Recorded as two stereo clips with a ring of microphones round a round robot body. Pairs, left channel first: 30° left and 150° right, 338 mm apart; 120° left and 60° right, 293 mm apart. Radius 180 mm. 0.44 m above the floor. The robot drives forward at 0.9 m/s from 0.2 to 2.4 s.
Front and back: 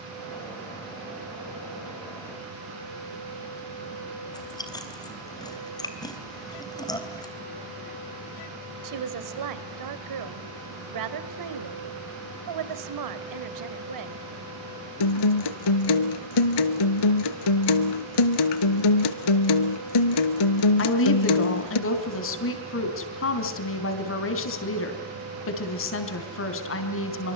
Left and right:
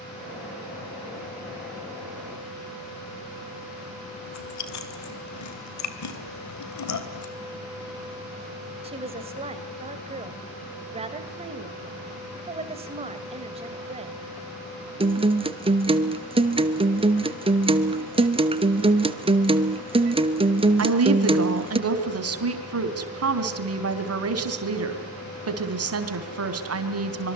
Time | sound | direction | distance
4.3 | chewing | 110° left | 3 m
8.8 | a woman speaking | 130° right | 2.5 m
15.0 | a guitar | 10° left | 1.4 m
20.8 | a woman speaking | 25° right | 4 m